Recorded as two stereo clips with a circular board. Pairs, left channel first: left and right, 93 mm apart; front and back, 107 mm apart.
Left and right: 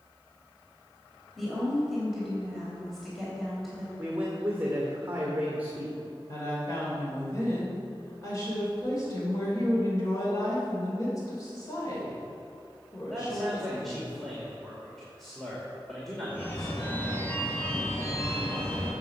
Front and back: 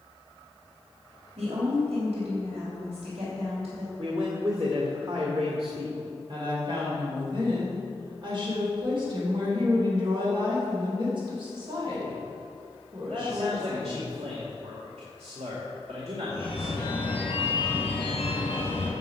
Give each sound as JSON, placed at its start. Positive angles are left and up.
{"t": 1.4, "sound": "a woman speaking", "azimuth_deg": 180, "distance_m": 3.0}
{"t": 4.0, "sound": "a man speaking", "azimuth_deg": -160, "distance_m": 2.0}
{"t": 6.3, "sound": "a woman speaking", "azimuth_deg": 140, "distance_m": 3.5}
{"t": 13.1, "sound": "a man speaking", "azimuth_deg": 180, "distance_m": 2.0}
{"t": 16.3, "sound": "a phone ringing", "azimuth_deg": 35, "distance_m": 4.0}